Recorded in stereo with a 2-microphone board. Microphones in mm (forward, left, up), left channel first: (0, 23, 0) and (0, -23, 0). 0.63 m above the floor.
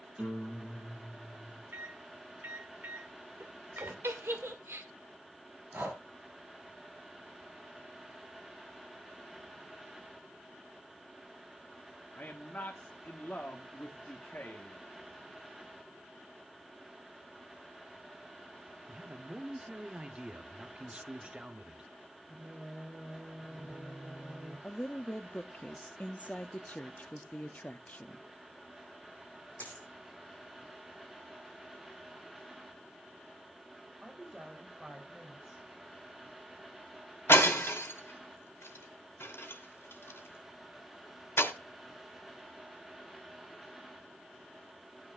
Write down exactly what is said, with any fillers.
I am not in love with decay. He had a momentary idea of knocking Scrooge down with it. A little red bookcase inside the church was the attraction. I'll be down in five minutes.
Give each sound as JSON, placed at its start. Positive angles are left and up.
{"t": 0.2, "sound": "a guitar", "side_deg": -25, "distance_m": 7.0}
{"t": 1.7, "sound": "a microwave", "side_deg": -50, "distance_m": 2.0}
{"t": 4.0, "sound": "a giggle", "side_deg": -60, "distance_m": 1.6}
{"t": 5.7, "sound": "breathing", "side_deg": -45, "distance_m": 4.0}
{"t": 12.2, "sound": "a man speaking", "side_deg": 35, "distance_m": 1.5}
{"t": 18.9, "sound": "a man speaking", "side_deg": -20, "distance_m": 1.0}
{"t": 22.3, "sound": "singing", "side_deg": -10, "distance_m": 8.5}
{"t": 24.6, "sound": "a woman speaking", "side_deg": 35, "distance_m": 0.7}
{"t": 29.6, "sound": "a dropped coin", "side_deg": 30, "distance_m": 4.5}
{"t": 34.0, "sound": "a woman speaking", "side_deg": -10, "distance_m": 4.0}
{"t": 37.3, "sound": "breaking glass", "side_deg": 60, "distance_m": 2.0}